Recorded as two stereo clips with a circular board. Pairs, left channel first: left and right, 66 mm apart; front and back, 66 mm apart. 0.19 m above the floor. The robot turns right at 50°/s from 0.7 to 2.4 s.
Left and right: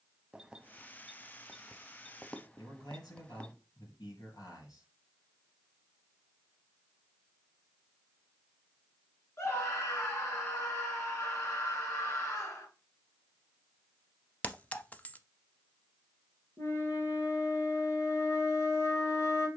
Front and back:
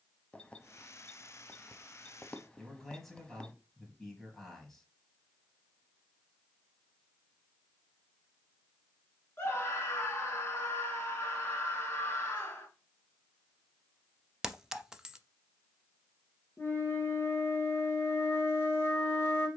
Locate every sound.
0.3 s keys jangling: 35° right, 0.7 m; by 3.5 s 50° left, 0.7 m
2.6 s a man speaking: 85° left, 3.5 m
9.4 s a scream: 50° left, 3 m
14.4 s a clink: 115° left, 0.6 m
16.6 s a flute: 50° left, 2 m